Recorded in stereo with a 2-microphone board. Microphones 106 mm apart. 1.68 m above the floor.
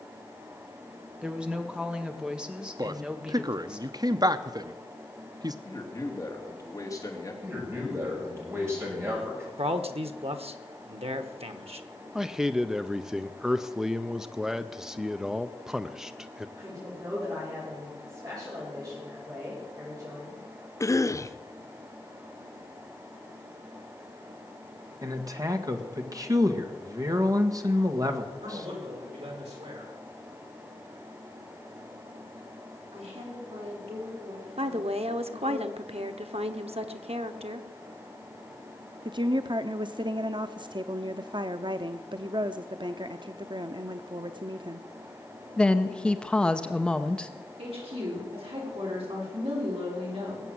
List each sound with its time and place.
1.2 s a woman speaking: 10° right (ahead or behind), 1.6 m
2.8 s a man speaking: 40° right (ahead or behind), 0.7 m
5.7 s a man speaking: 30° left (ahead or behind), 3.5 m
7.4 s a man speaking: 25° right (ahead or behind), 7 m
9.6 s a man speaking: 70° right (ahead or behind), 1.4 m
12.2 s a man speaking: 5° right (ahead or behind), 0.5 m
16.6 s a woman speaking: 35° right (ahead or behind), 5.5 m
20.8 s a cough: 30° left (ahead or behind), 0.6 m
25.0 s a man speaking: 35° right (ahead or behind), 1.7 m
28.4 s a man speaking: 80° right, 7.5 m
32.9 s a woman speaking: 70° right (ahead or behind), 4 m
34.6 s a woman speaking: 70° right (ahead or behind), 1.1 m
39.0 s a woman speaking: 50° right (ahead or behind), 0.6 m
45.6 s a woman speaking: 10° left (ahead or behind), 0.8 m
47.6 s a woman speaking: 65° right (ahead or behind), 6 m